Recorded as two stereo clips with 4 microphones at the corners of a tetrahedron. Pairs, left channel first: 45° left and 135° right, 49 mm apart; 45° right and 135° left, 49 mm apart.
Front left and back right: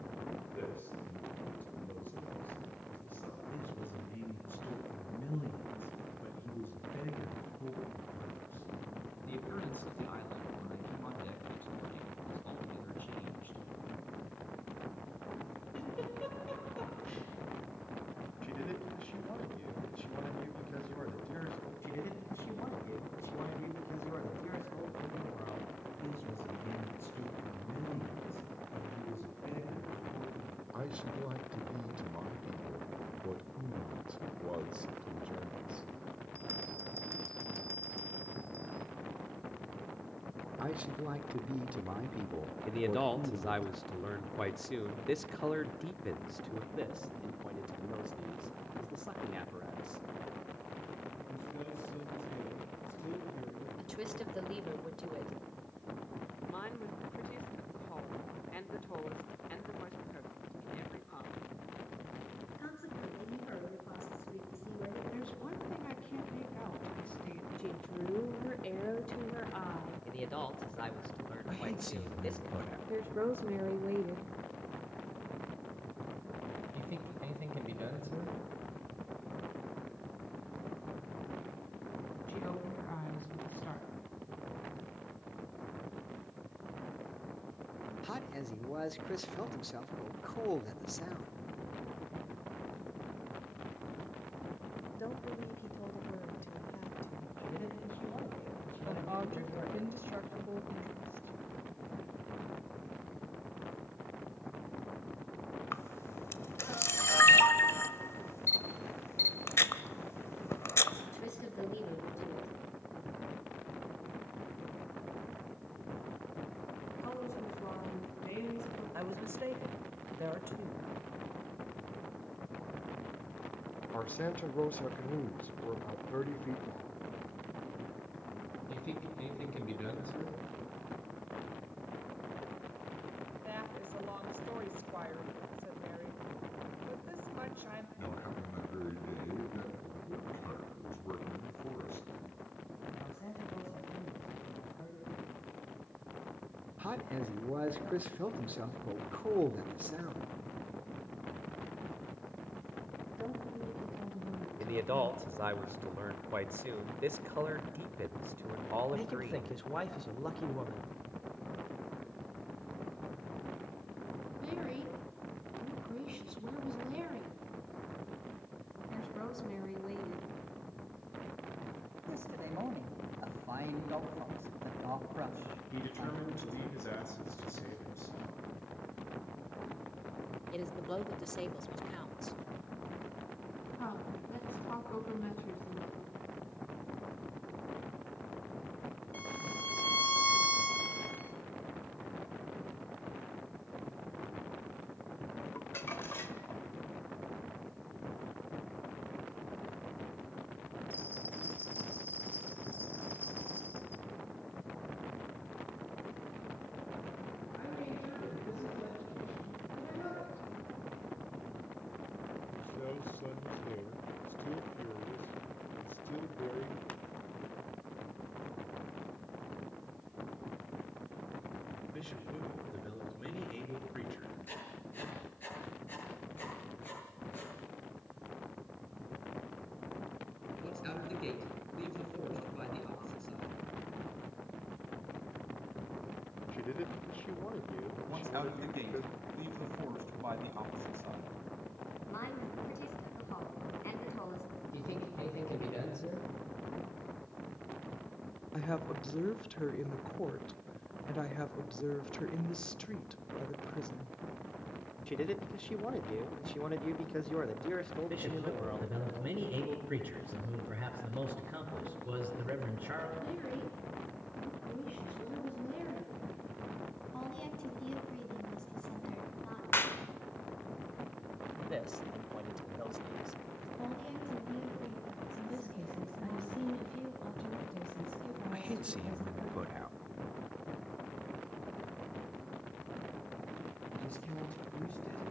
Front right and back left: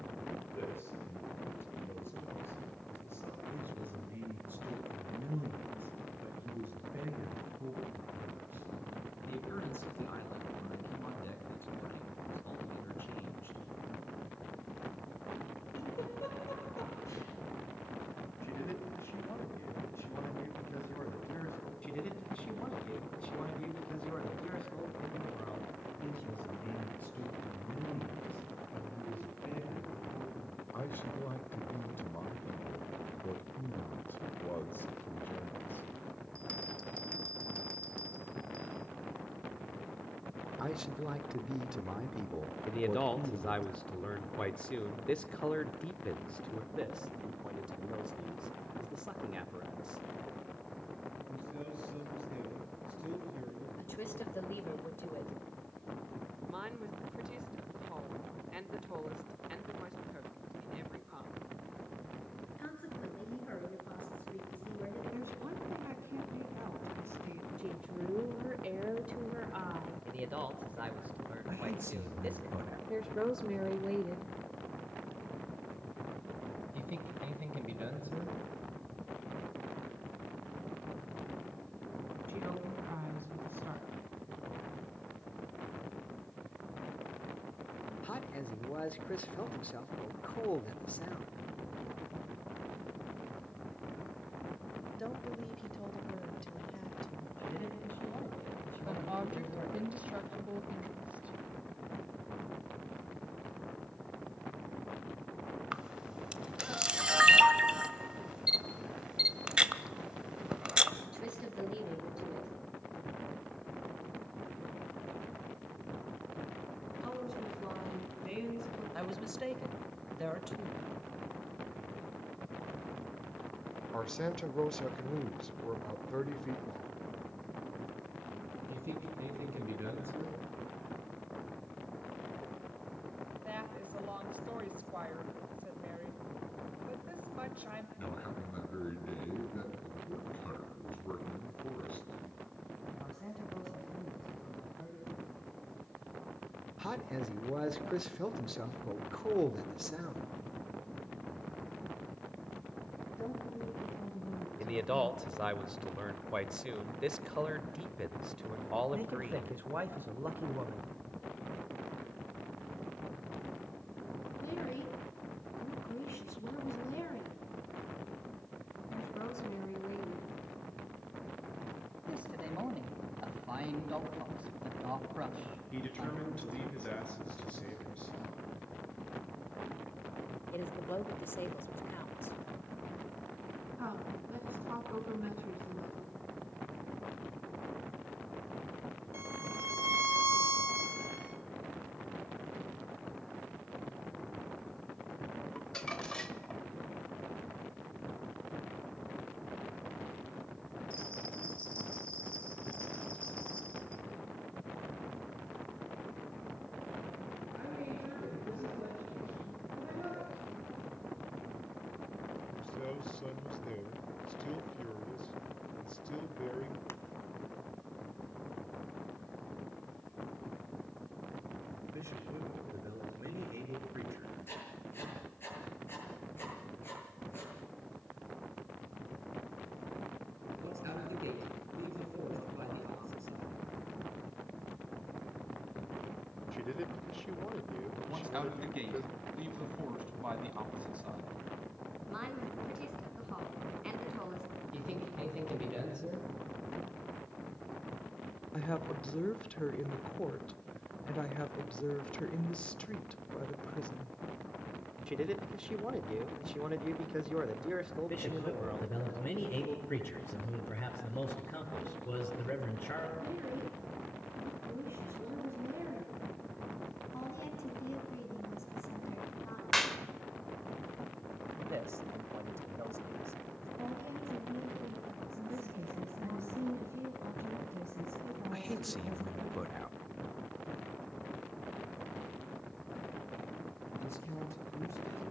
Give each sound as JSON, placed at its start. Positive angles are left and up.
{"t": 0.5, "sound": "a man speaking", "azimuth_deg": -5, "distance_m": 8.5}
{"t": 3.5, "sound": "a man speaking", "azimuth_deg": 90, "distance_m": 6.0}
{"t": 9.3, "sound": "a man speaking", "azimuth_deg": -5, "distance_m": 3.5}
{"t": 15.7, "sound": "a giggle", "azimuth_deg": -25, "distance_m": 8.5}
{"t": 18.4, "sound": "a man speaking", "azimuth_deg": -20, "distance_m": 3.5}
{"t": 21.8, "sound": "a man speaking", "azimuth_deg": 25, "distance_m": 3.0}
{"t": 26.0, "sound": "a man speaking", "azimuth_deg": 15, "distance_m": 10.0}
{"t": 30.7, "sound": "a man speaking", "azimuth_deg": -75, "distance_m": 1.8}
{"t": 36.4, "sound": "a bell", "azimuth_deg": -115, "distance_m": 4.5}
{"t": 40.6, "sound": "a man speaking", "azimuth_deg": -165, "distance_m": 1.5}
{"t": 42.6, "sound": "a man speaking", "azimuth_deg": -40, "distance_m": 0.7}
{"t": 46.7, "sound": "a man speaking", "azimuth_deg": 180, "distance_m": 0.9}
{"t": 51.3, "sound": "a man speaking", "azimuth_deg": 70, "distance_m": 8.5}
{"t": 53.8, "sound": "a woman speaking", "azimuth_deg": -60, "distance_m": 2.0}
{"t": 56.5, "sound": "a woman speaking", "azimuth_deg": 75, "distance_m": 1.1}
{"t": 62.6, "sound": "a woman speaking", "azimuth_deg": 15, "distance_m": 6.0}
{"t": 65.1, "sound": "a woman speaking", "azimuth_deg": 110, "distance_m": 4.0}
{"t": 67.6, "sound": "a woman speaking", "azimuth_deg": 95, "distance_m": 1.2}
{"t": 70.0, "sound": "a man speaking", "azimuth_deg": 100, "distance_m": 1.7}
{"t": 71.5, "sound": "a man speaking", "azimuth_deg": 130, "distance_m": 3.0}
{"t": 72.9, "sound": "a woman speaking", "azimuth_deg": -150, "distance_m": 1.0}
{"t": 76.7, "sound": "a man speaking", "azimuth_deg": -175, "distance_m": 3.0}
{"t": 82.3, "sound": "a woman speaking", "azimuth_deg": 95, "distance_m": 5.0}
{"t": 88.0, "sound": "a man speaking", "azimuth_deg": -45, "distance_m": 0.9}
{"t": 95.0, "sound": "a woman speaking", "azimuth_deg": 35, "distance_m": 1.4}
{"t": 97.4, "sound": "a man speaking", "azimuth_deg": 0, "distance_m": 2.5}
{"t": 98.8, "sound": "a woman speaking", "azimuth_deg": -165, "distance_m": 2.0}
{"t": 105.7, "sound": "a camera shutter", "azimuth_deg": 65, "distance_m": 1.0}
{"t": 111.0, "sound": "a woman speaking", "azimuth_deg": 65, "distance_m": 7.5}
{"t": 117.0, "sound": "a woman speaking", "azimuth_deg": 55, "distance_m": 5.0}
{"t": 118.9, "sound": "a woman speaking", "azimuth_deg": -145, "distance_m": 1.7}
{"t": 123.9, "sound": "a man speaking", "azimuth_deg": 30, "distance_m": 1.2}
{"t": 128.7, "sound": "a man speaking", "azimuth_deg": 100, "distance_m": 6.0}
{"t": 133.4, "sound": "a woman speaking", "azimuth_deg": -170, "distance_m": 2.0}
{"t": 138.0, "sound": "a man speaking", "azimuth_deg": 15, "distance_m": 4.5}
{"t": 143.0, "sound": "a man speaking", "azimuth_deg": 35, "distance_m": 4.0}
{"t": 146.8, "sound": "a man speaking", "azimuth_deg": -150, "distance_m": 1.1}
{"t": 153.2, "sound": "a woman speaking", "azimuth_deg": -55, "distance_m": 4.0}
{"t": 154.6, "sound": "a man speaking", "azimuth_deg": -155, "distance_m": 1.4}
{"t": 158.9, "sound": "a man speaking", "azimuth_deg": 125, "distance_m": 1.8}
{"t": 164.4, "sound": "a woman speaking", "azimuth_deg": -60, "distance_m": 4.5}
{"t": 168.9, "sound": "a woman speaking", "azimuth_deg": -40, "distance_m": 4.0}
{"t": 172.1, "sound": "a man speaking", "azimuth_deg": -160, "distance_m": 3.0}
{"t": 175.7, "sound": "a man speaking", "azimuth_deg": 20, "distance_m": 6.0}
{"t": 180.5, "sound": "a woman speaking", "azimuth_deg": -30, "distance_m": 1.1}
{"t": 183.8, "sound": "a woman speaking", "azimuth_deg": 90, "distance_m": 5.0}
{"t": 189.1, "sound": "a violin", "azimuth_deg": 100, "distance_m": 6.5}
{"t": 195.6, "sound": "crumpling", "azimuth_deg": 25, "distance_m": 1.5}
{"t": 200.9, "sound": "a bell", "azimuth_deg": -105, "distance_m": 1.8}
{"t": 207.6, "sound": "a woman speaking", "azimuth_deg": 70, "distance_m": 9.5}
{"t": 212.5, "sound": "a man speaking", "azimuth_deg": 20, "distance_m": 1.2}
{"t": 216.9, "sound": "crushing", "azimuth_deg": -15, "distance_m": 1.0}
{"t": 221.9, "sound": "a man speaking", "azimuth_deg": 120, "distance_m": 7.5}
{"t": 224.5, "sound": "writing", "azimuth_deg": 0, "distance_m": 9.5}
{"t": 230.6, "sound": "a man speaking", "azimuth_deg": 125, "distance_m": 9.0}
{"t": 236.5, "sound": "a man speaking", "azimuth_deg": 45, "distance_m": 0.8}
{"t": 238.1, "sound": "a man speaking", "azimuth_deg": -160, "distance_m": 3.0}
{"t": 242.1, "sound": "a woman speaking", "azimuth_deg": 60, "distance_m": 4.5}
{"t": 244.7, "sound": "a man speaking", "azimuth_deg": 65, "distance_m": 9.5}
{"t": 248.5, "sound": "a woman speaking", "azimuth_deg": -5, "distance_m": 1.0}
{"t": 255.1, "sound": "a man speaking", "azimuth_deg": 90, "distance_m": 0.9}
{"t": 258.1, "sound": "a man speaking", "azimuth_deg": -80, "distance_m": 5.5}
{"t": 263.2, "sound": "a woman speaking", "azimuth_deg": 100, "distance_m": 5.0}
{"t": 267.1, "sound": "a woman speaking", "azimuth_deg": -25, "distance_m": 5.5}
{"t": 269.7, "sound": "a clap", "azimuth_deg": 40, "distance_m": 1.6}
{"t": 271.7, "sound": "a man speaking", "azimuth_deg": 150, "distance_m": 1.6}
{"t": 273.8, "sound": "a woman speaking", "azimuth_deg": 100, "distance_m": 8.0}
{"t": 275.4, "sound": "a woman speaking", "azimuth_deg": 120, "distance_m": 3.0}
{"t": 278.5, "sound": "a man speaking", "azimuth_deg": -130, "distance_m": 0.9}
{"t": 283.9, "sound": "a man speaking", "azimuth_deg": -15, "distance_m": 9.0}